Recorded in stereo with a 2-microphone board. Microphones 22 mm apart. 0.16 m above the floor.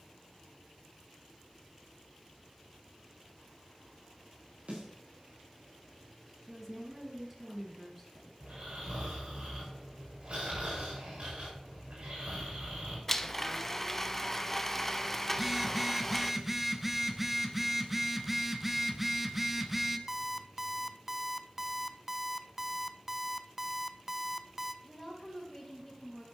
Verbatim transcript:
It was never really until my birthday.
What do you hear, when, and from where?
4.7 s a snare drum: 80° right, 5.5 m
6.5 s a woman speaking: 20° right (ahead or behind), 2.5 m
8.4 s snoring: 60° right (ahead or behind), 6 m
13.1 s a blender: 15° left (ahead or behind), 0.5 m
15.3 s a phone buzzing: 10° right (ahead or behind), 0.8 m
20.1 s an alarm clock: 15° right (ahead or behind), 0.6 m
24.8 s a woman speaking: 10° left (ahead or behind), 4 m